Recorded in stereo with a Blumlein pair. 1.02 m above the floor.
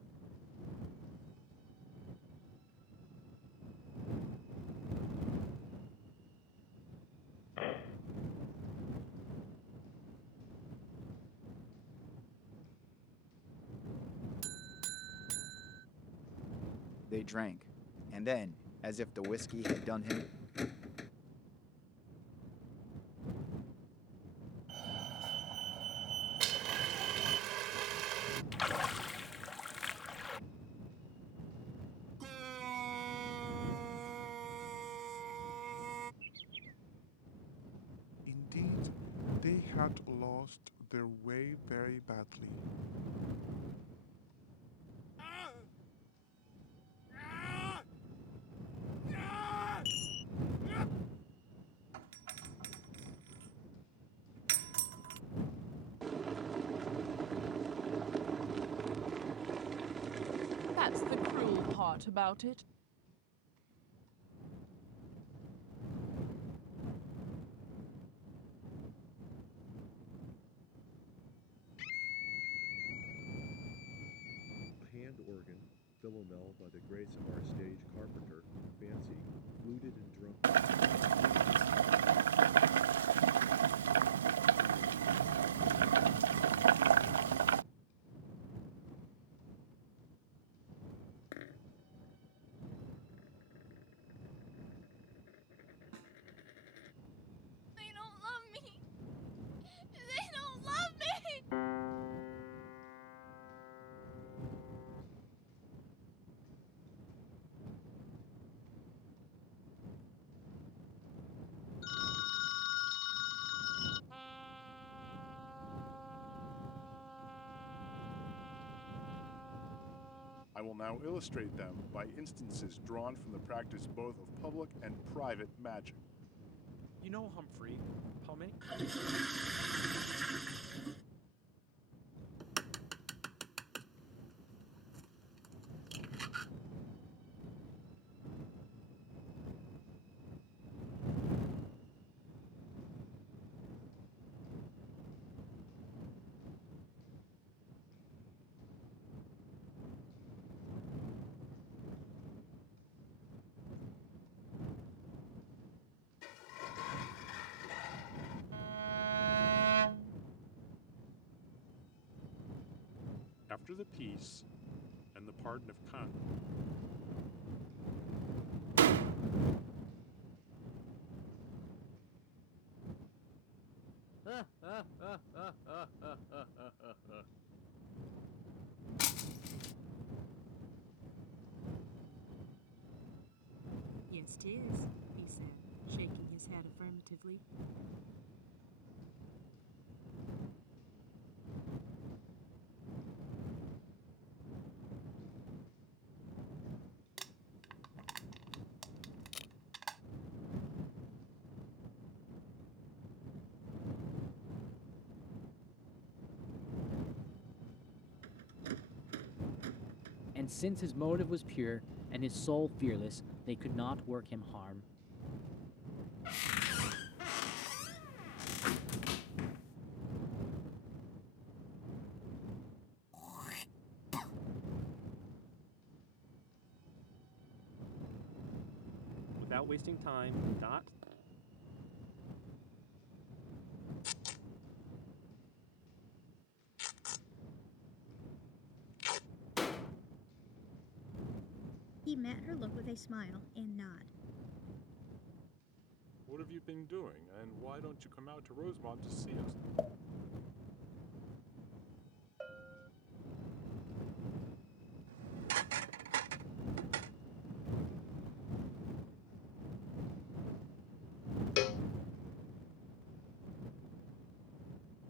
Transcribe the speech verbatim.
They drank, and then, as if the whiskey had done him, indeed, they had lost their way very badly. That's the cruel part about it. A hand organ, Philomel by the grace of our stage carpenter, Fancy, fluted and drummed. I will now illustrate them by instances drawn from the practice both of public and private magic. You know, Humphrey, how many... After the peace and the pardon of Khan. Yes, 'tis, he said, shaking his head affirmatively. And since his motive was pure and his soul fearless, they could not work him harm. Without wasting time, Dot. He met her look with a smile and nod. What have you been doing, and why don't you come out to Rosemont to see us?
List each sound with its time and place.
7.6 s a pop: 45° left
14.4 s a buzzer: 40° right
17.1 s a man speaking: 15° left
19.2 s a rattle: 15° left
24.7 s a fire alarm: 30° right
26.4 s a blender: 35° right
28.5 s a splash: 15° left
32.2 s a shout: 30° right
36.2 s a bird: 65° right
38.3 s a man speaking: 65° left
45.2 s a scream: 25° left
49.9 s a chime: 35° left
51.9 s a doorbell: 55° right
56.0 s boiling: 15° right
60.8 s a woman speaking: 55° right
71.8 s a scream: 45° left
74.8 s a man speaking: 30° left
80.4 s boiling: 65° right
91.3 s a dropped coin: 50° left
95.9 s a snare drum: 50° right
97.8 s crying: 5° right
101.5 s a piano: 45° left
111.8 s a phone ringing: 45° left
114.1 s a trumpet: 5° right
120.5 s a man speaking: 20° left
127.0 s a man speaking: 45° right
128.6 s a toilet flushing: 5° right
132.4 s a crack: 10° right
152.8 s a whoosh: 65° left
156.2 s a sliding door: 40° left
158.5 s a violin: 70° right
163.5 s a man speaking: 20° left
168.8 s a door slam: 60° right
174.2 s laughter: 45° left
179.0 s breaking glass: 40° left
184.1 s a woman speaking: 70° right
197.2 s crumpling: 15° right
199.3 s a camera shutter: 25° left
208.2 s a rattle: 60° right
210.3 s a man speaking: 15° left
216.2 s a cupboard door: 45° left
223.1 s throat clearing: 15° left
229.4 s a man speaking: 65° right
231.0 s a dropped coin: 60° right
234.0 s tearing paper: 50° left
239.6 s a door slam: 15° left
242.1 s a woman speaking: 20° left
246.3 s a man speaking: 30° right
249.8 s a pop: 15° left
252.4 s a bell: 5° right
255.1 s dishes clattering: 60° right
261.6 s a cowbell: 40° left